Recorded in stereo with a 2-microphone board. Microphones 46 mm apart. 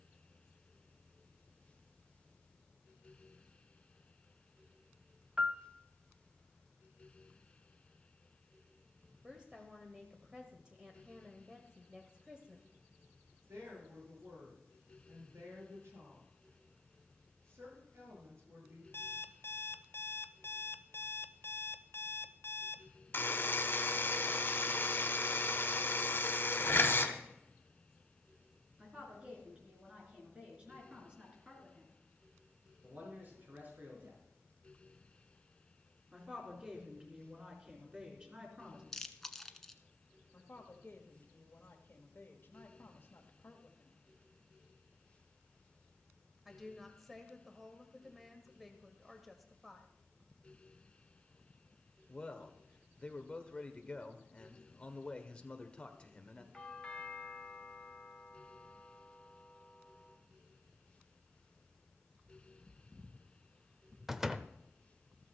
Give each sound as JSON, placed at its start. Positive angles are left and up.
{"t": 5.4, "sound": "a piano", "side_deg": -20, "distance_m": 0.5}
{"t": 9.2, "sound": "a woman speaking", "side_deg": -15, "distance_m": 1.2}
{"t": 13.5, "sound": "a woman speaking", "side_deg": -75, "distance_m": 8.5}
{"t": 18.9, "sound": "an alarm clock", "side_deg": 55, "distance_m": 0.7}
{"t": 23.1, "sound": "a buzzer", "side_deg": 50, "distance_m": 1.5}
{"t": 28.8, "sound": "a woman speaking", "side_deg": -25, "distance_m": 5.0}
{"t": 32.8, "sound": "a man speaking", "side_deg": -40, "distance_m": 5.5}
{"t": 36.1, "sound": "a woman speaking", "side_deg": -25, "distance_m": 5.0}
{"t": 38.9, "sound": "chewing", "side_deg": 10, "distance_m": 0.8}
{"t": 40.3, "sound": "a woman speaking", "side_deg": 40, "distance_m": 1.4}
{"t": 46.5, "sound": "a woman speaking", "side_deg": 0, "distance_m": 2.0}
{"t": 52.1, "sound": "a man speaking", "side_deg": 20, "distance_m": 1.3}
{"t": 56.5, "sound": "a doorbell", "side_deg": 15, "distance_m": 1.2}
{"t": 62.1, "sound": "a bird", "side_deg": -25, "distance_m": 2.5}
{"t": 64.1, "sound": "a door slam", "side_deg": -5, "distance_m": 0.6}